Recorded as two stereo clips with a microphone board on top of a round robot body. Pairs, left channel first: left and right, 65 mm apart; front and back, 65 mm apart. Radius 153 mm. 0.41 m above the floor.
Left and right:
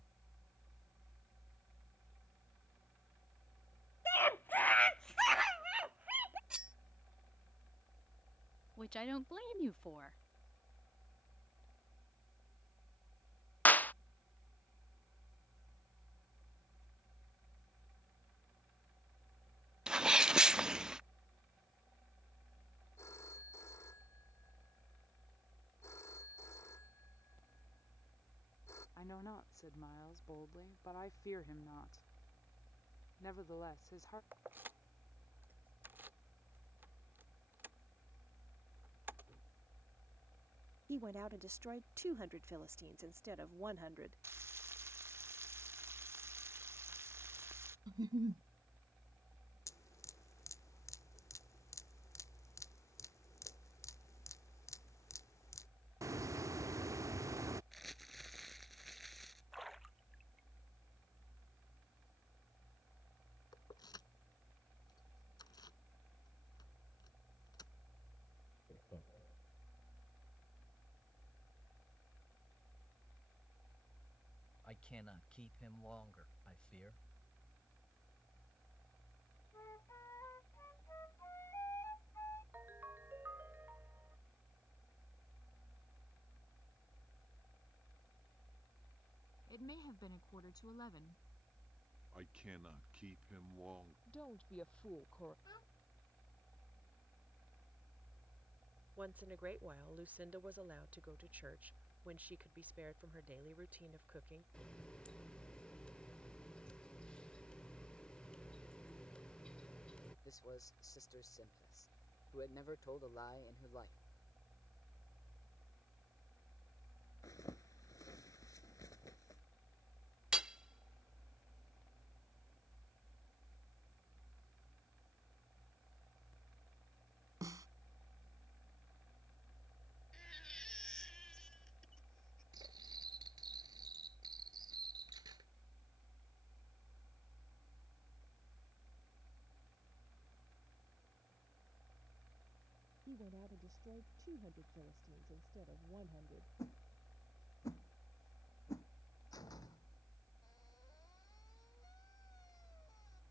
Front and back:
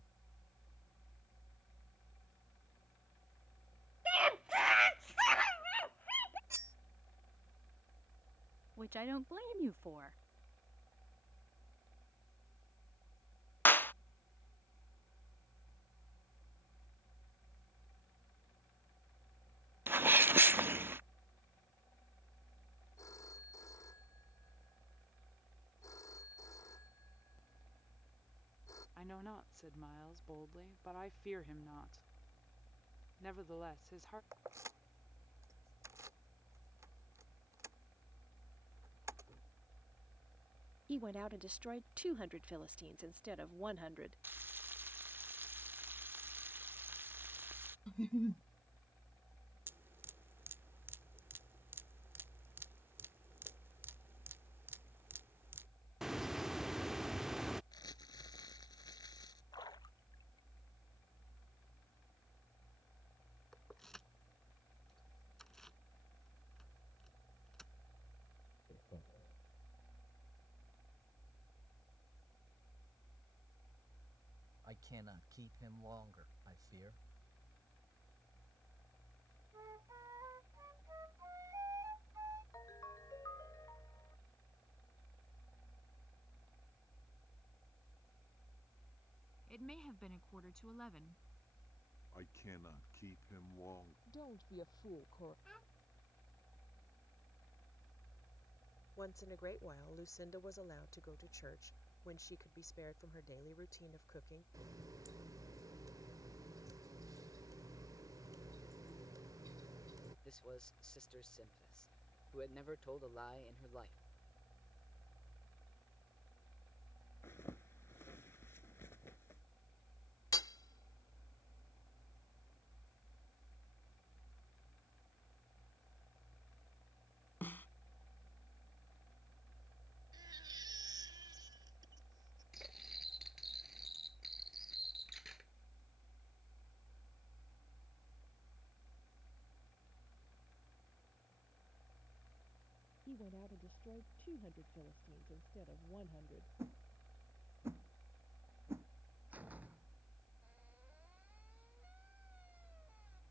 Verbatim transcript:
Which I don't blame you for. "I know not," said Myles, boldly, "but I fear him not. Nevertheless, his heart—" He went out and destroyed two hundred Philistines instead of one hundred. I cannot keep him longer, I fear. It may have been a quarter to eleven. I cannot keep him long. Don't be a fool, Cor. Once in a great while, Lucinda was allowed to go to church when she could be spared from her daily routine of cooking. This was Sister Simplice, who had never told a lie in her life. He went out and destroyed two hundred Philistines instead of one hundred.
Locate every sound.
4.0 s a scream: 120° left; by 6.4 s 45° right
6.5 s cutlery clinking: 160° right
8.8 s a woman speaking: 155° left
13.7 s a clap: 40° left
19.9 s a sneeze: 160° right
23.0 s a phone ringing: 40° left
29.0 s a woman speaking: 90° left
34.3 s keys jangling: 145° right
40.9 s a woman speaking: 115° right
44.2 s frying: 130° right
47.9 s a giggle: 80° right
49.7 s dripping: 125° left
56.0 s a hiss: 100° right
57.7 s crumpling: straight ahead
59.5 s a splash: straight ahead
63.5 s keys jangling: 85° left
68.7 s laughter: 35° left
74.6 s a man speaking: 165° left
79.5 s a flute: 140° left
82.5 s a ringtone: 35° right
89.5 s a woman speaking: 80° left
92.1 s a man speaking: 20° right
94.1 s a woman speaking: 15° left
95.5 s a child speaking: 80° left
99.0 s a woman speaking: 25° right
104.5 s a running tap: 165° left
110.2 s a man speaking: 80° left
117.2 s a zipper: 55° left
120.3 s hammering: 15° right
127.4 s a snare drum: 60° right
130.1 s a baby crying: 170° left
132.5 s cutlery clinking: 95° right
143.1 s a woman speaking: 65° right
146.6 s a whoosh: 130° left
149.3 s a door slam: 115° left